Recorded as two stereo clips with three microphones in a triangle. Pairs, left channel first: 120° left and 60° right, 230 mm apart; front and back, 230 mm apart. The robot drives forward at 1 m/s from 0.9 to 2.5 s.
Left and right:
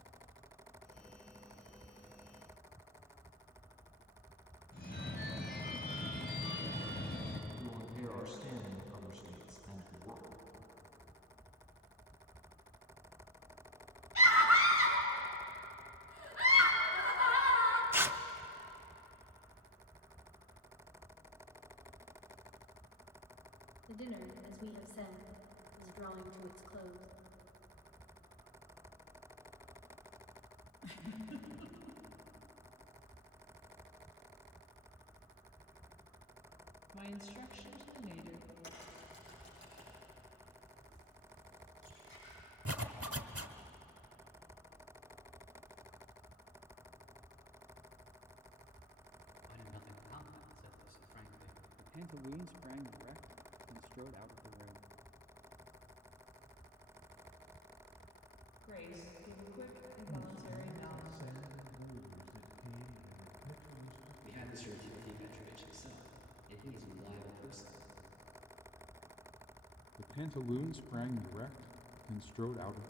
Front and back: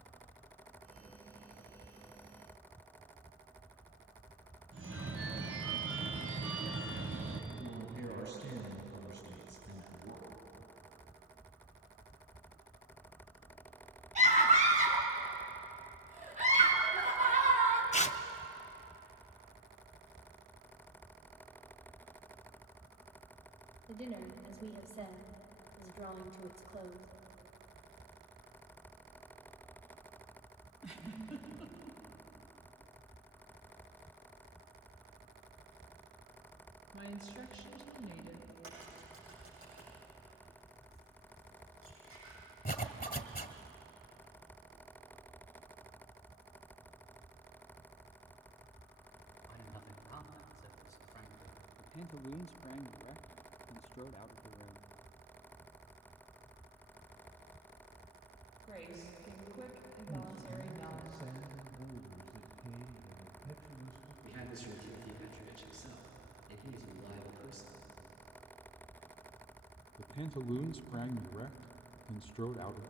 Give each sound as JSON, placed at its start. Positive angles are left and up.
{"t": 4.7, "sound": "a phone ringing", "azimuth_deg": 165, "distance_m": 3.0}
{"t": 7.5, "sound": "a man speaking", "azimuth_deg": -145, "distance_m": 4.5}
{"t": 14.2, "sound": "a scream", "azimuth_deg": 125, "distance_m": 5.0}
{"t": 17.9, "sound": "tearing paper", "azimuth_deg": 15, "distance_m": 0.7}
{"t": 23.9, "sound": "a woman speaking", "azimuth_deg": 120, "distance_m": 3.0}
{"t": 30.8, "sound": "a giggle", "azimuth_deg": 95, "distance_m": 3.5}
{"t": 36.9, "sound": "a woman speaking", "azimuth_deg": 175, "distance_m": 3.5}
{"t": 38.5, "sound": "a crack", "azimuth_deg": 160, "distance_m": 9.0}
{"t": 42.6, "sound": "a zipper", "azimuth_deg": -50, "distance_m": 1.2}
{"t": 49.5, "sound": "a man speaking", "azimuth_deg": 75, "distance_m": 3.0}
{"t": 51.8, "sound": "a man speaking", "azimuth_deg": -40, "distance_m": 0.7}
{"t": 58.6, "sound": "a woman speaking", "azimuth_deg": 90, "distance_m": 3.5}
{"t": 60.1, "sound": "a man speaking", "azimuth_deg": 110, "distance_m": 2.5}
{"t": 64.2, "sound": "a man speaking", "azimuth_deg": 175, "distance_m": 7.5}
{"t": 70.0, "sound": "a man speaking", "azimuth_deg": 60, "distance_m": 1.0}